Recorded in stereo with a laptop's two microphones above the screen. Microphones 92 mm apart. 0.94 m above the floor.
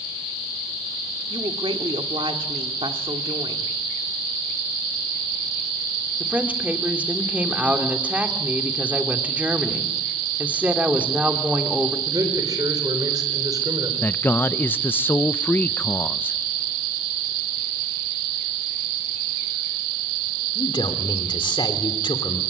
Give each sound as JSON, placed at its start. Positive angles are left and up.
{"t": 1.3, "sound": "a woman speaking", "side_deg": -75, "distance_m": 1.9}
{"t": 6.2, "sound": "a woman speaking", "side_deg": -20, "distance_m": 2.5}
{"t": 12.1, "sound": "a man speaking", "side_deg": -45, "distance_m": 4.0}
{"t": 14.0, "sound": "a man speaking", "side_deg": 20, "distance_m": 0.5}
{"t": 20.6, "sound": "a man speaking", "side_deg": 60, "distance_m": 2.5}